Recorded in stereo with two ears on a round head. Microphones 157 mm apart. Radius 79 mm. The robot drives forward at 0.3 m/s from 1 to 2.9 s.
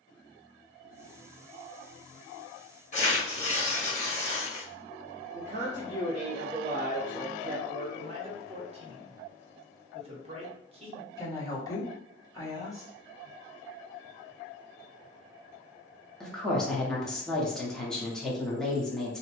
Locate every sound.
2.9 s tearing paper: 45° left (ahead or behind), 1.5 m
5.3 s a man speaking: 45° right (ahead or behind), 0.7 m
8.0 s a man speaking: 35° right (ahead or behind), 1.1 m
11.2 s a woman speaking: 20° left (ahead or behind), 1.3 m
16.2 s a woman speaking: 5° left (ahead or behind), 0.8 m